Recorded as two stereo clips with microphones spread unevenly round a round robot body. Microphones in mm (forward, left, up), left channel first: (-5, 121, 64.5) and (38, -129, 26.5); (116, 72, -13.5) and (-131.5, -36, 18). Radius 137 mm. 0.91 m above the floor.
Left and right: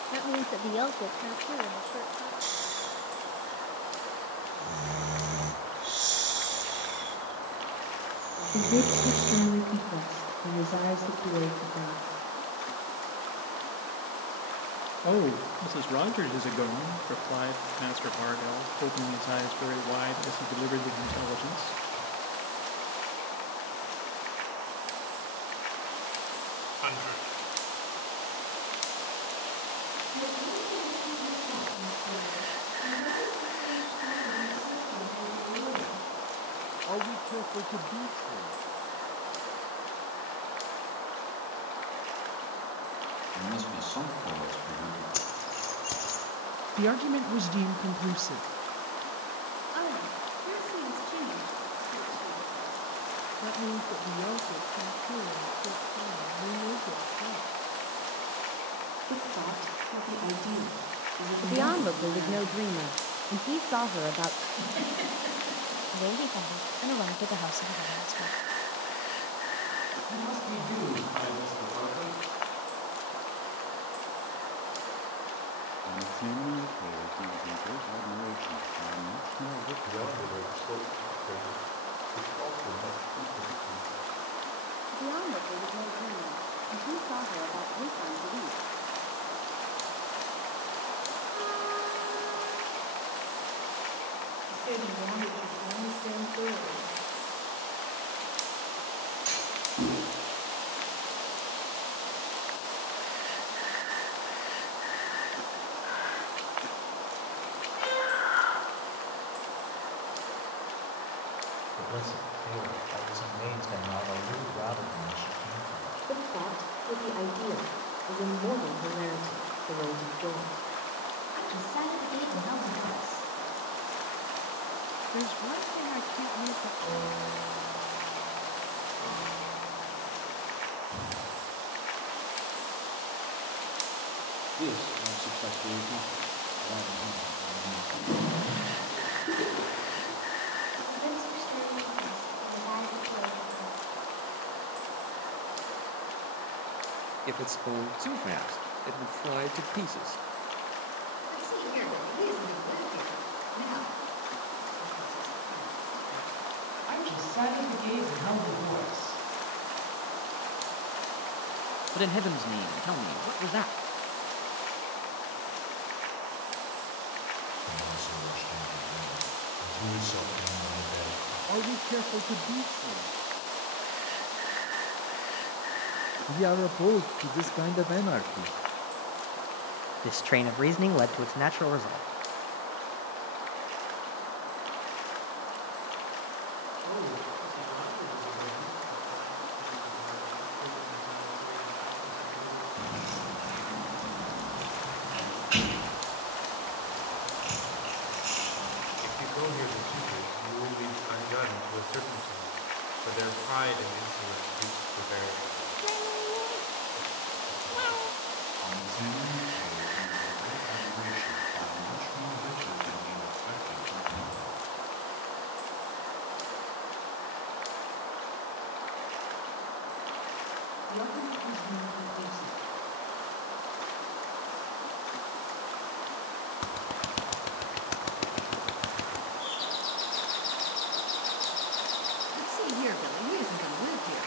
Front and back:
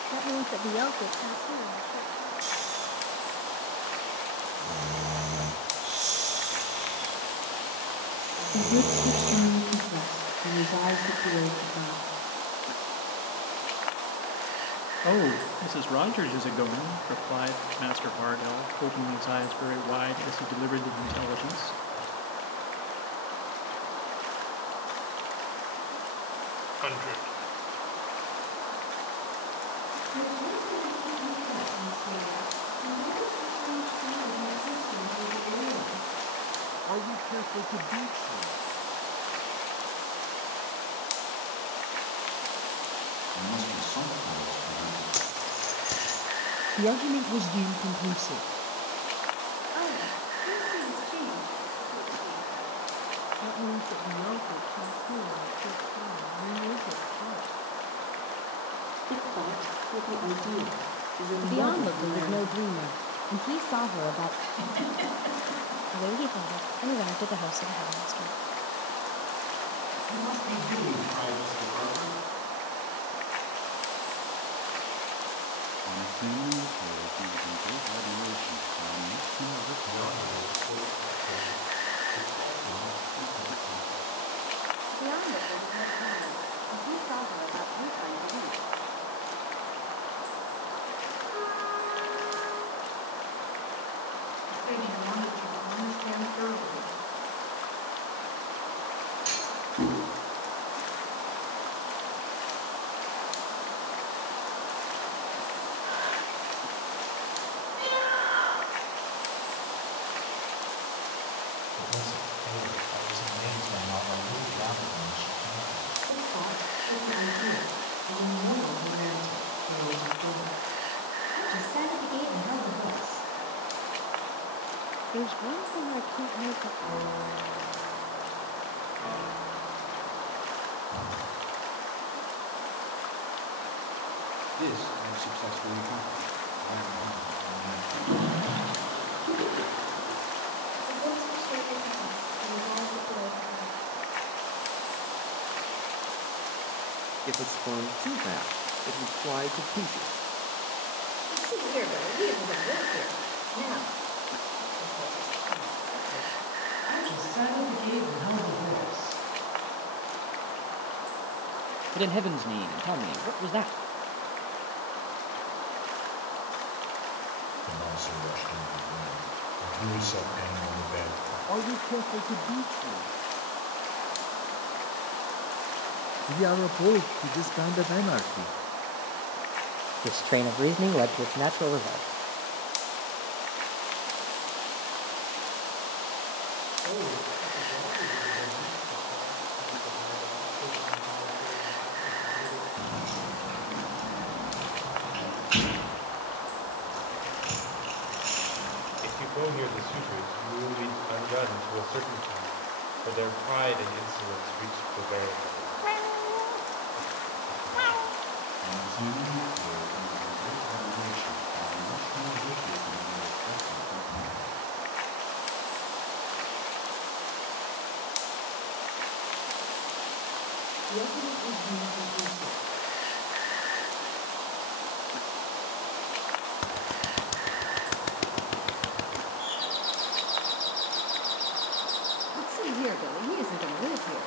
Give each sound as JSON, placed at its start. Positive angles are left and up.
{"t": 0.1, "sound": "a woman speaking", "azimuth_deg": 145, "distance_m": 0.6}
{"t": 2.4, "sound": "snoring", "azimuth_deg": -90, "distance_m": 1.0}
{"t": 8.5, "sound": "a woman speaking", "azimuth_deg": 45, "distance_m": 2.0}
{"t": 15.0, "sound": "a man speaking", "azimuth_deg": 55, "distance_m": 1.2}
{"t": 21.0, "sound": "breathing", "azimuth_deg": -85, "distance_m": 1.6}
{"t": 26.8, "sound": "a man speaking", "azimuth_deg": -70, "distance_m": 2.5}
{"t": 30.1, "sound": "a woman speaking", "azimuth_deg": -100, "distance_m": 10.0}
{"t": 36.9, "sound": "a man speaking", "azimuth_deg": 175, "distance_m": 0.5}
{"t": 43.4, "sound": "a man speaking", "azimuth_deg": 10, "distance_m": 5.5}
{"t": 45.1, "sound": "keys jangling", "azimuth_deg": 75, "distance_m": 2.0}
{"t": 46.8, "sound": "a woman speaking", "azimuth_deg": -90, "distance_m": 0.8}
{"t": 49.7, "sound": "a woman speaking", "azimuth_deg": -115, "distance_m": 2.5}
{"t": 53.4, "sound": "a woman speaking", "azimuth_deg": 45, "distance_m": 1.3}
{"t": 59.1, "sound": "a woman speaking", "azimuth_deg": -95, "distance_m": 2.0}
{"t": 61.4, "sound": "a woman speaking", "azimuth_deg": -15, "distance_m": 0.7}
{"t": 64.4, "sound": "a giggle", "azimuth_deg": -130, "distance_m": 4.0}
{"t": 65.9, "sound": "a woman speaking", "azimuth_deg": 85, "distance_m": 0.7}
{"t": 70.1, "sound": "a man speaking", "azimuth_deg": -155, "distance_m": 7.5}
{"t": 75.9, "sound": "a man speaking", "azimuth_deg": 165, "distance_m": 0.9}
{"t": 79.8, "sound": "a man speaking", "azimuth_deg": 20, "distance_m": 3.5}
{"t": 84.9, "sound": "a woman speaking", "azimuth_deg": -155, "distance_m": 1.5}
{"t": 91.3, "sound": "a trumpet", "azimuth_deg": -75, "distance_m": 6.5}
{"t": 94.5, "sound": "a woman speaking", "azimuth_deg": -15, "distance_m": 4.0}
{"t": 99.2, "sound": "a clunk", "azimuth_deg": -115, "distance_m": 8.5}
{"t": 105.8, "sound": "breathing", "azimuth_deg": 135, "distance_m": 1.6}
{"t": 107.8, "sound": "a violin", "azimuth_deg": 135, "distance_m": 7.0}
{"t": 111.8, "sound": "a man speaking", "azimuth_deg": 20, "distance_m": 4.5}
{"t": 116.1, "sound": "a woman speaking", "azimuth_deg": -175, "distance_m": 3.5}
{"t": 121.3, "sound": "a woman speaking", "azimuth_deg": 145, "distance_m": 6.0}
{"t": 125.1, "sound": "a woman speaking", "azimuth_deg": 95, "distance_m": 0.9}
{"t": 126.8, "sound": "a piano", "azimuth_deg": -70, "distance_m": 9.5}
{"t": 130.9, "sound": "an explosion", "azimuth_deg": -155, "distance_m": 6.5}
{"t": 134.6, "sound": "a man speaking", "azimuth_deg": -145, "distance_m": 2.5}
{"t": 137.9, "sound": "a splash", "azimuth_deg": 175, "distance_m": 5.5}
{"t": 140.9, "sound": "a woman speaking", "azimuth_deg": -90, "distance_m": 4.5}
{"t": 147.3, "sound": "a man speaking", "azimuth_deg": -70, "distance_m": 1.0}
{"t": 151.3, "sound": "a woman speaking", "azimuth_deg": 120, "distance_m": 4.0}
{"t": 156.9, "sound": "a woman speaking", "azimuth_deg": -110, "distance_m": 6.0}
{"t": 161.9, "sound": "a man speaking", "azimuth_deg": 135, "distance_m": 0.8}
{"t": 167.7, "sound": "a man speaking", "azimuth_deg": 80, "distance_m": 4.0}
{"t": 171.5, "sound": "a man speaking", "azimuth_deg": -45, "distance_m": 1.0}
{"t": 176.3, "sound": "a man speaking", "azimuth_deg": 50, "distance_m": 0.6}
{"t": 180.0, "sound": "a man speaking", "azimuth_deg": 130, "distance_m": 0.6}
{"t": 186.8, "sound": "a man speaking", "azimuth_deg": -100, "distance_m": 3.0}
{"t": 192.8, "sound": "keys jangling", "azimuth_deg": -120, "distance_m": 7.5}
{"t": 199.0, "sound": "a man speaking", "azimuth_deg": 140, "distance_m": 3.0}
{"t": 205.8, "sound": "a cat meowing", "azimuth_deg": 35, "distance_m": 1.1}
{"t": 208.6, "sound": "a man speaking", "azimuth_deg": -85, "distance_m": 5.0}
{"t": 214.1, "sound": "an explosion", "azimuth_deg": -25, "distance_m": 6.0}
{"t": 220.9, "sound": "a woman speaking", "azimuth_deg": 85, "distance_m": 2.5}
{"t": 226.6, "sound": "a clap", "azimuth_deg": 70, "distance_m": 1.4}
{"t": 229.4, "sound": "a doorbell", "azimuth_deg": 120, "distance_m": 5.5}
{"t": 232.3, "sound": "a woman speaking", "azimuth_deg": -80, "distance_m": 1.6}